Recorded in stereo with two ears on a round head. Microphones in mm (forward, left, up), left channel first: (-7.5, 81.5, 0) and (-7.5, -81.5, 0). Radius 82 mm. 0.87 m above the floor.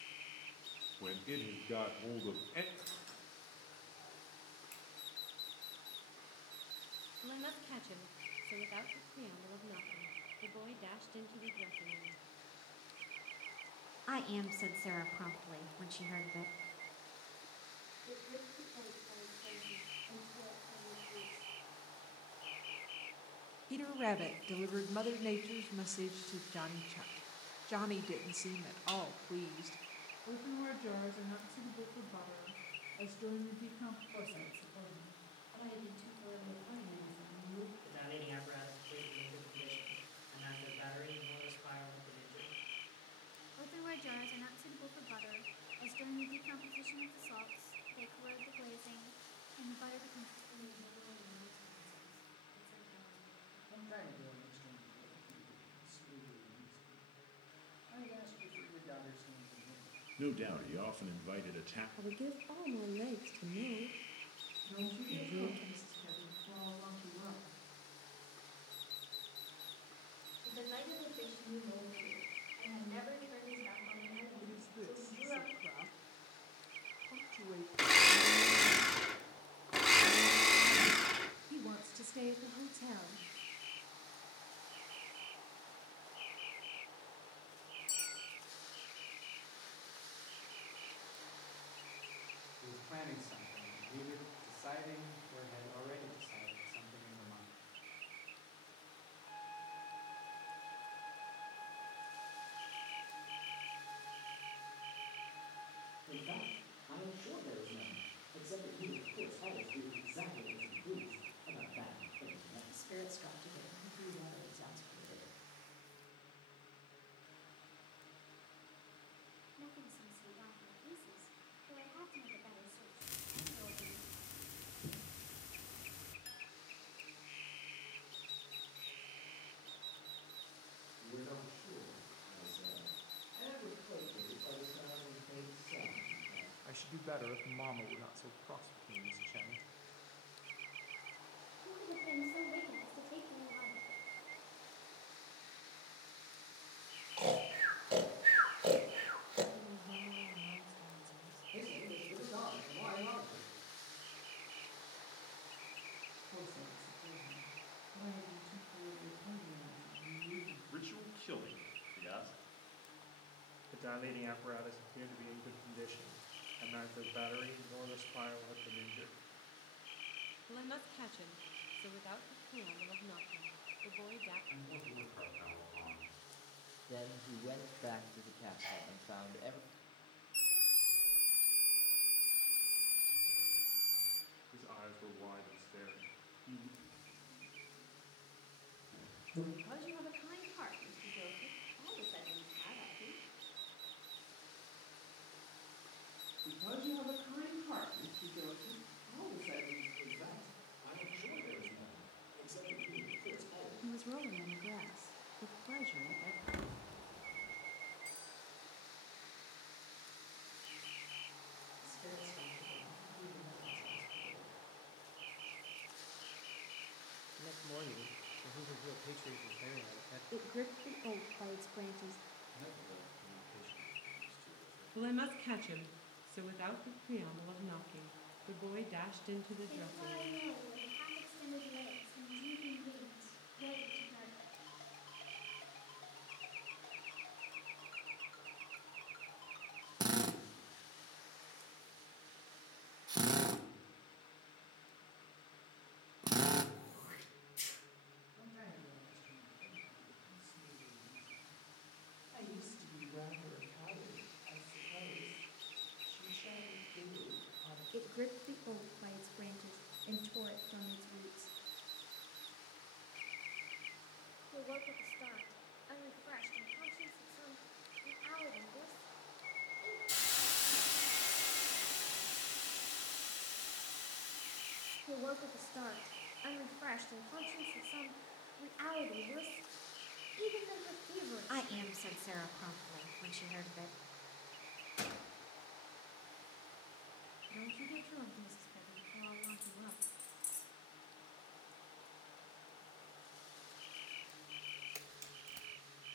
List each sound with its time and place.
1.0 s a man speaking: 15° left (ahead or behind), 0.6 m
2.7 s a squeak: 10° right (ahead or behind), 4 m
4.7 s a finger snap: centre (ahead or behind), 2.5 m
7.2 s a woman speaking: 35° right (ahead or behind), 0.6 m
14.1 s a woman speaking: 5° left (ahead or behind), 0.5 m
18.1 s a woman speaking: 5° left (ahead or behind), 4.5 m
23.7 s a woman speaking: centre (ahead or behind), 0.5 m
28.9 s dishes clattering: 75° right (ahead or behind), 1.1 m
30.3 s a woman speaking: 45° left (ahead or behind), 0.8 m
34.1 s a woman speaking: 35° left (ahead or behind), 3 m
37.8 s a man speaking: 40° left (ahead or behind), 3.5 m
43.6 s a woman speaking: 55° left (ahead or behind), 0.6 m
50.5 s a woman speaking: 55° left (ahead or behind), 3.5 m
53.7 s a man speaking: 30° left (ahead or behind), 1.8 m
60.2 s a man speaking: 40° right (ahead or behind), 0.7 m
62.0 s a woman speaking: 45° right (ahead or behind), 0.5 m
64.7 s a woman speaking: 25° right (ahead or behind), 3 m
70.5 s a woman speaking: 10° left (ahead or behind), 3.5 m
74.4 s a woman speaking: 15° right (ahead or behind), 0.7 m
77.7 s a blender: centre (ahead or behind), 0.6 m
81.5 s a woman speaking: 45° right (ahead or behind), 0.7 m
87.9 s a bell: 50° left (ahead or behind), 1.4 m
92.6 s a man speaking: 5° right (ahead or behind), 2.5 m
99.2 s a flute: 35° left (ahead or behind), 1.2 m
106.1 s a man speaking: 15° left (ahead or behind), 2 m
112.7 s a woman speaking: 75° left (ahead or behind), 2 m
119.6 s a woman speaking: 15° right (ahead or behind), 2 m
123.0 s a thud: 45° left (ahead or behind), 0.7 m
126.2 s a clink: 50° left (ahead or behind), 3.5 m
131.0 s a man speaking: 25° left (ahead or behind), 4 m
136.7 s a man speaking: 15° right (ahead or behind), 0.6 m
141.7 s a woman speaking: 45° left (ahead or behind), 1.6 m
147.2 s snoring: 30° right (ahead or behind), 0.8 m
149.5 s a woman speaking: 25° right (ahead or behind), 0.8 m
151.5 s a man speaking: 25° right (ahead or behind), 1.8 m
156.3 s a woman speaking: 45° right (ahead or behind), 1.5 m
160.7 s a man speaking: 10° left (ahead or behind), 1.4 m
163.7 s a man speaking: 15° right (ahead or behind), 0.9 m
170.5 s a woman speaking: 30° left (ahead or behind), 0.6 m
174.5 s a man speaking: 75° left (ahead or behind), 2.5 m
176.9 s a man speaking: 25° left (ahead or behind), 0.8 m
178.6 s a sneeze: 10° right (ahead or behind), 2.5 m
180.3 s a scream: 5° left (ahead or behind), 1.1 m
184.5 s a man speaking: 15° right (ahead or behind), 0.9 m
186.8 s writing: 15° left (ahead or behind), 3.5 m
189.5 s a woman speaking: 5° left (ahead or behind), 1.6 m
196.4 s a woman speaking: 25° right (ahead or behind), 1.5 m
200.0 s a man speaking: 50° left (ahead or behind), 3.5 m
203.8 s a woman speaking: 5° right (ahead or behind), 0.9 m
206.4 s a door slam: 60° right (ahead or behind), 0.8 m
208.1 s a bell: 35° left (ahead or behind), 3 m
211.8 s a woman speaking: 15° left (ahead or behind), 3.5 m
217.4 s a man speaking: 15° left (ahead or behind), 0.7 m
220.3 s a woman speaking: 15° right (ahead or behind), 0.7 m
222.5 s a man speaking: 55° left (ahead or behind), 1.9 m
224.9 s a woman speaking: 45° right (ahead or behind), 0.6 m
229.7 s a woman speaking: 40° left (ahead or behind), 2.5 m
234.4 s a ringtone: 55° left (ahead or behind), 3 m
240.0 s a drill: 25° right (ahead or behind), 0.6 m
246.7 s throat clearing: 45° left (ahead or behind), 2.5 m
248.4 s a man speaking: 20° right (ahead or behind), 3.5 m
252.3 s a woman speaking: 15° left (ahead or behind), 3.5 m
257.9 s a woman speaking: 50° right (ahead or behind), 0.8 m
264.5 s a woman speaking: 15° left (ahead or behind), 1.0 m
270.1 s a hiss: 65° left (ahead or behind), 1.4 m
275.1 s a woman speaking: 15° right (ahead or behind), 1.0 m
281.5 s a woman speaking: centre (ahead or behind), 0.9 m
285.0 s a gunshot: 60° left (ahead or behind), 2 m
287.5 s a woman speaking: 60° left (ahead or behind), 0.8 m
289.4 s keys jangling: 60° left (ahead or behind), 2.5 m
294.9 s a camera shutter: 15° right (ahead or behind), 0.8 m